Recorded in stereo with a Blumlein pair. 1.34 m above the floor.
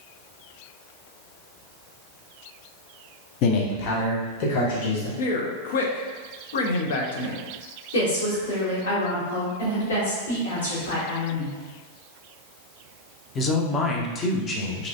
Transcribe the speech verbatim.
They make the powder, the cartridges... Here, quick! Bring him back to me. This was clearly ironical and at best be answered by irony. His own mind, too, changed.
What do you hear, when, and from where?
3.4 s a man speaking: 40° left, 0.8 m; by 5.1 s 50° left, 1.6 m
5.2 s a man speaking: 60° left, 0.7 m
7.9 s a woman speaking: 65° left, 1.5 m
13.3 s a man speaking: 25° left, 0.7 m